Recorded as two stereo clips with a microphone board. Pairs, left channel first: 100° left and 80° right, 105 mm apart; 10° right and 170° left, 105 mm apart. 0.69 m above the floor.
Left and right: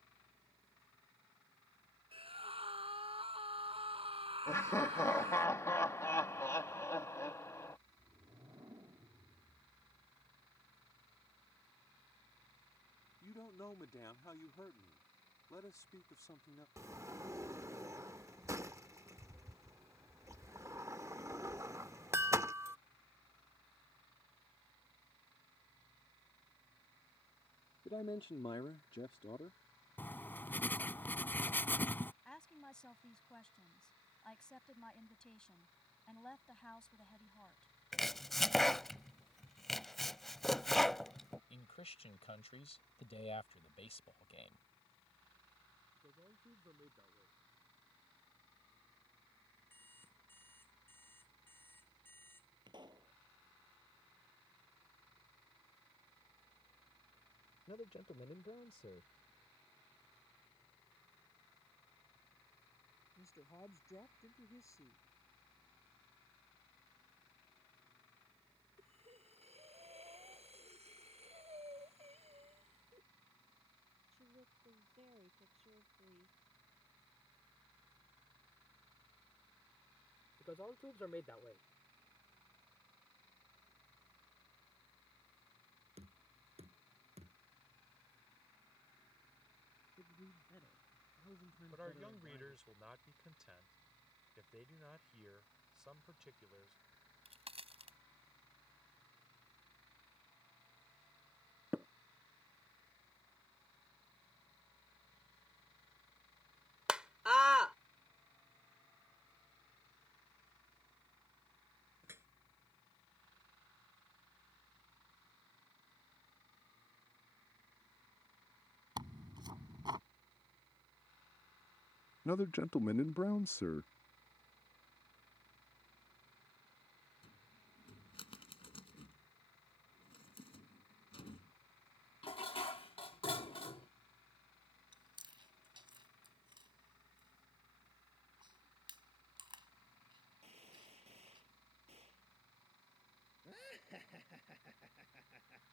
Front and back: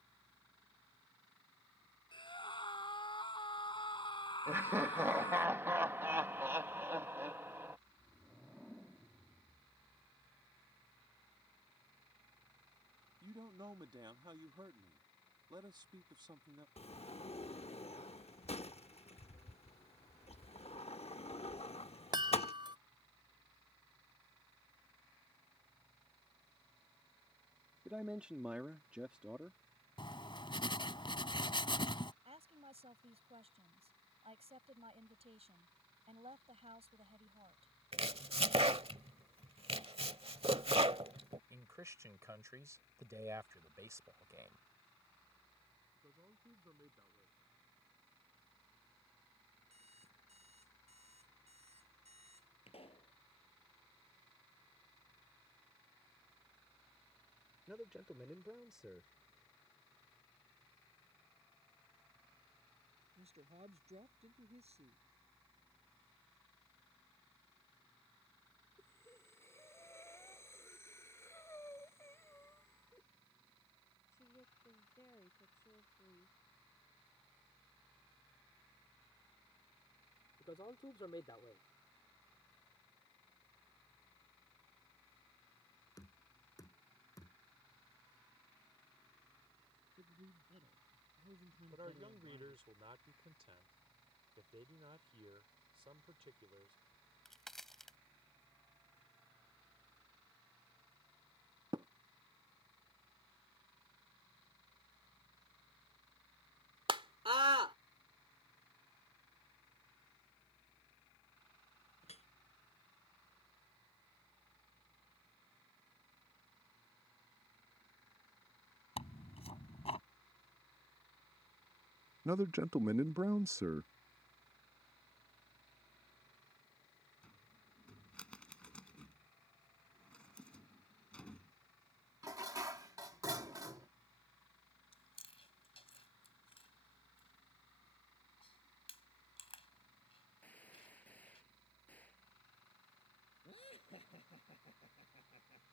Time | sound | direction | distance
2.1 | a scream | 50° right | ?
4.5 | laughter | 125° left | ?
7.9 | a whoosh | 100° right | ?
13.2 | a man speaking | 145° left | ?
16.8 | a sliding door | 15° right | ?
22.1 | a chime | 140° right | ?
27.9 | a man speaking | 95° left | ?
30.0 | writing | 30° left | ?
32.2 | a woman speaking | 175° right | ?
37.9 | chopping | 170° right | ?
41.5 | a man speaking | 110° left | ?
46.0 | a man speaking | 130° right | ?
49.7 | an alarm clock | 170° left | ?
52.7 | a pop | 35° right | ?
57.7 | a man speaking | 85° left | ?
63.2 | a woman speaking | 160° left | ?
68.8 | breathing | 75° right | ?
74.1 | a woman speaking | 75° right | ?
80.4 | a man speaking | 30° left | ?
86.0 | knocking | 65° right | ?
90.0 | a man speaking | 170° left | ?
91.7 | a man speaking | 160° right | ?
96.9 | a crack | 95° right | ?
101.7 | tapping | 150° right | ?
106.9 | a scream | 160° right | ?
112.0 | dripping | 10° right | ?
119.0 | tearing paper | 30° right | ?
122.2 | a man speaking | 140° left | ?
127.2 | a cupboard door | 70° left | ?
132.2 | dishes clattering | 115° left | ?
134.9 | chewing | 35° right | ?
140.4 | a gunshot | 85° right | ?
143.4 | laughter | 10° left | ?